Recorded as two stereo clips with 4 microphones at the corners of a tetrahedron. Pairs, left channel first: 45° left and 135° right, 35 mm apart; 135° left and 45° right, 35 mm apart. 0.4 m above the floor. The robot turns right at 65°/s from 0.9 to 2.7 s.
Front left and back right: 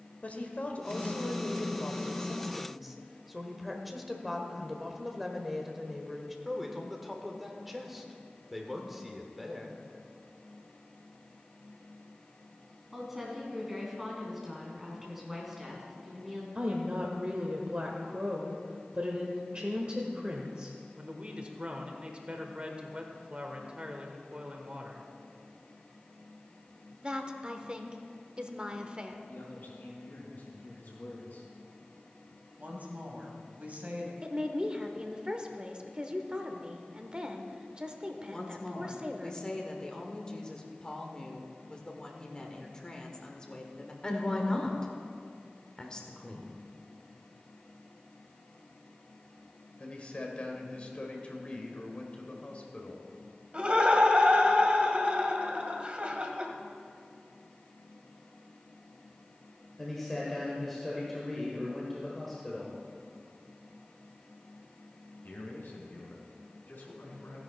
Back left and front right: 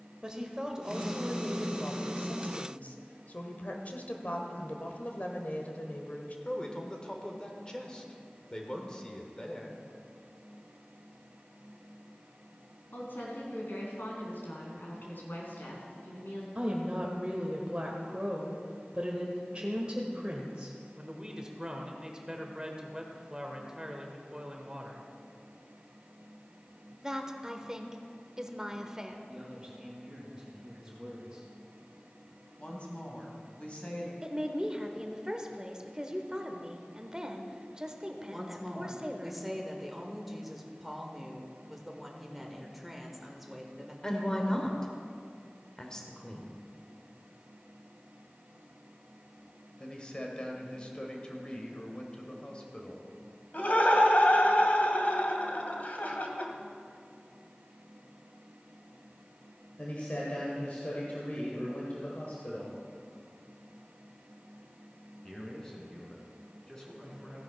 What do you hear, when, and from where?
0.2 s a woman speaking: 20° left, 1.4 m; by 6.3 s 140° left, 1.4 m
6.5 s a man speaking: 140° left, 1.4 m
12.9 s a woman speaking: 140° left, 3.5 m
16.6 s a woman speaking: 90° right, 1.1 m
21.0 s a man speaking: 95° right, 1.4 m
27.0 s a woman speaking: 95° right, 0.9 m
29.3 s a man speaking: 35° left, 5 m
32.6 s a woman speaking: 170° right, 2.5 m
34.2 s a woman speaking: 90° right, 1.0 m
38.3 s a woman speaking: 40° left, 1.5 m
44.0 s a woman speaking: 85° left, 1.2 m
49.8 s a man speaking: 85° left, 1.8 m
53.5 s laughter: 170° left, 1.7 m
59.8 s a man speaking: 130° left, 1.8 m
65.2 s a man speaking: 65° left, 3.5 m